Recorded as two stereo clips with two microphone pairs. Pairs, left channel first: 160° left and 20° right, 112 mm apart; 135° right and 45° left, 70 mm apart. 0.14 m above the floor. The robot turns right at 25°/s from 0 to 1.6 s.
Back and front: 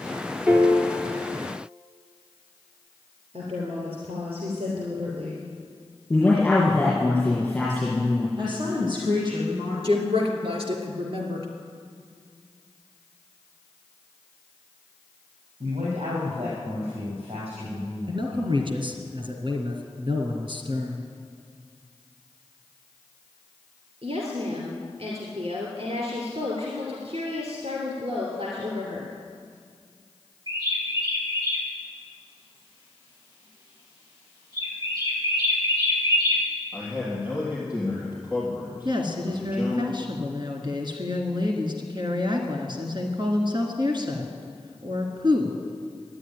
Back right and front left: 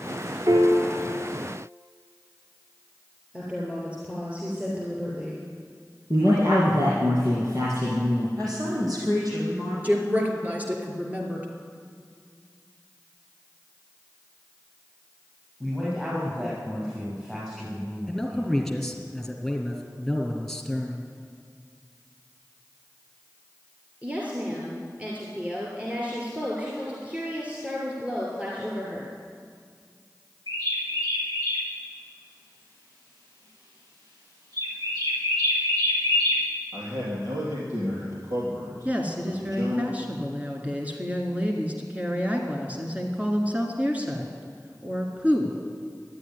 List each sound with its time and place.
0.5 s a piano: 55° left, 2 m; by 1.1 s 70° left, 2 m
3.3 s a woman speaking: 25° right, 3.5 m
6.1 s a man speaking: 80° left, 4 m
8.4 s a woman speaking: 25° left, 4.5 m
9.8 s a woman speaking: 15° right, 3 m
15.6 s a man speaking: 25° right, 6 m
18.1 s a man speaking: 45° right, 2.5 m
24.0 s a woman speaking: 25° right, 3 m
30.5 s a bird: 30° left, 8 m
36.7 s a man speaking: 50° left, 3.5 m
38.9 s a woman speaking: 15° right, 1.7 m